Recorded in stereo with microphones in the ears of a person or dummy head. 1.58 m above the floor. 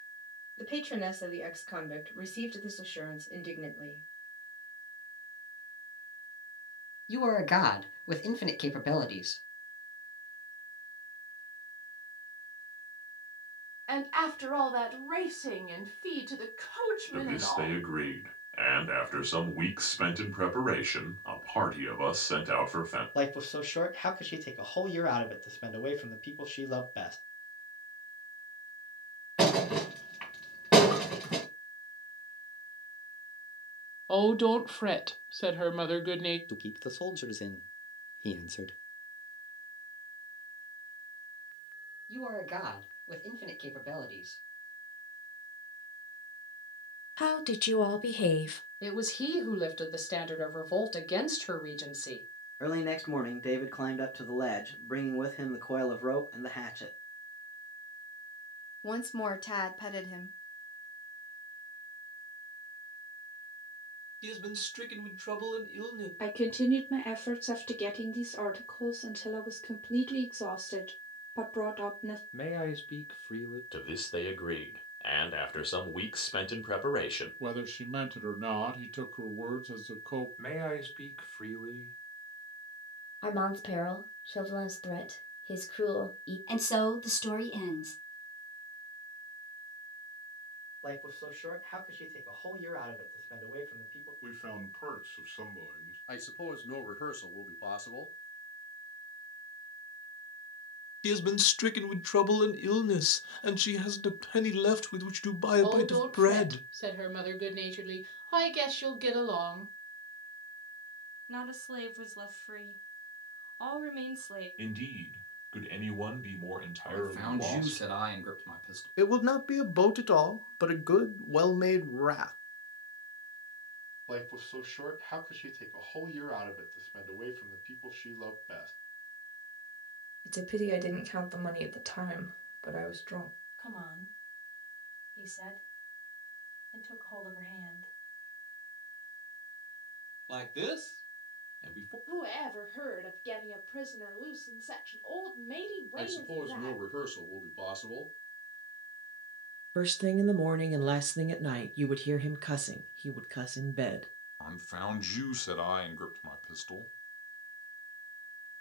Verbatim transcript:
The patroness of the ex-convict received this assurance indignantly. You are a god with infinite capabilities. And after all that racing and fee to the coachman and all... To this they agreed, and after some weeks spent in preparation, a party of us sent out for Fen. Life was so short, how could she take a whole year out of it to spend away from the people she loved best? Oh, don't fret, said her mother good-natured. To keep the soldiers in, he answered. You are a god with infinite capabilities. How did you all behave? It was he who lifted the standard of revolt against her regency. Early next morning, David climbed up to the ledge, bringing with him the coil of rope and the hatchet. Once more, Tad petted him. He has been stricken with trouble and illness. I continued my efforts after getting these articles until I was completely exhausted, but brought up nothing. May I speak freely? To this they agreed, and after some weeks spent in preparation... Whether she meant it or not, he took her words as a cope. May I speak freely? Armand's peril, Chauvelin's threat, his cruel... E and so the story ends. Life was so short, how could she take a whole year out of it to spend away from the people? We found parts of somebody. I suppose no rehearsal will be possible. He has been stricken with trouble and illness, and she hasn't a penny left with which to buy a oh, bite of bread. Fret, said her mother good-naturedly. I guess you'll get along. Not a slave was left free. All remain slaves. Indeed. Could anyone be more entirely I found lost? You, said I, and gripped my pistol. It will not be a boat at all, but a good, well-made raft. Life was so short, how could she take a whole year out of it to spend away from the people she loved best? It's a pity I didn't count the money at the time, but I was drunk. Come on, he said, and took hold of her hand. Like this? And before who ever heard of getting a prisoner loose in such an old matey way? I suppose as that? No rehearsal will be possible. First thing in the morning and last thing at night, you would hear him cussing. He would cuss in bed. Confound you, said I, and gripped my pistol.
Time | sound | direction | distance
0.6 | a woman speaking | centre (ahead or behind) | 2.5 m
7.1 | a man speaking | 50° left (ahead or behind) | 0.8 m
13.9 | a woman speaking | 20° right (ahead or behind) | 1.9 m
17.1 | a man speaking | 25° right (ahead or behind) | 1.9 m
23.1 | a man speaking | 40° left (ahead or behind) | 0.9 m
29.4 | a thud | 5° right (ahead or behind) | 2 m
34.1 | a woman speaking | 5° right (ahead or behind) | 0.7 m
36.5 | a man speaking | 40° left (ahead or behind) | 0.5 m
42.1 | a man speaking | 30° right (ahead or behind) | 2.0 m
47.2 | a woman speaking | 45° left (ahead or behind) | 0.7 m
48.8 | a woman speaking | 15° left (ahead or behind) | 1.3 m
52.6 | a man speaking | 10° left (ahead or behind) | 1.0 m
58.8 | a woman speaking | 25° left (ahead or behind) | 0.5 m
64.2 | a man speaking | 35° right (ahead or behind) | 2.5 m
66.2 | a woman speaking | 10° left (ahead or behind) | 1.1 m
72.3 | a man speaking | 35° left (ahead or behind) | 0.5 m
73.7 | a man speaking | 25° left (ahead or behind) | 1.0 m
77.4 | a man speaking | 35° right (ahead or behind) | 0.6 m
80.4 | a man speaking | centre (ahead or behind) | 1.6 m
83.2 | a woman speaking | 25° left (ahead or behind) | 0.9 m
86.5 | a woman speaking | 15° left (ahead or behind) | 1.9 m
90.8 | a man speaking | 35° right (ahead or behind) | 2 m
94.2 | a man speaking | 15° right (ahead or behind) | 2 m
96.1 | a man speaking | 45° left (ahead or behind) | 0.8 m
101.0 | a man speaking | 75° left (ahead or behind) | 0.6 m
105.6 | a woman speaking | 60° right (ahead or behind) | 1.6 m
111.3 | a woman speaking | 80° right | 1.1 m
114.6 | a man speaking | 15° right (ahead or behind) | 2 m
116.9 | a man speaking | 70° right (ahead or behind) | 1.1 m
119.0 | a man speaking | 70° left (ahead or behind) | 0.5 m
124.1 | a man speaking | 30° right (ahead or behind) | 3 m
130.2 | a woman speaking | 60° right (ahead or behind) | 1.7 m
133.6 | a woman speaking | 25° right (ahead or behind) | 3 m
140.3 | a man speaking | 45° right (ahead or behind) | 1.6 m
142.1 | a woman speaking | 15° left (ahead or behind) | 1.3 m
146.0 | a man speaking | 35° right (ahead or behind) | 3 m
149.8 | a woman speaking | 45° right (ahead or behind) | 0.6 m
154.4 | a man speaking | 85° left | 0.6 m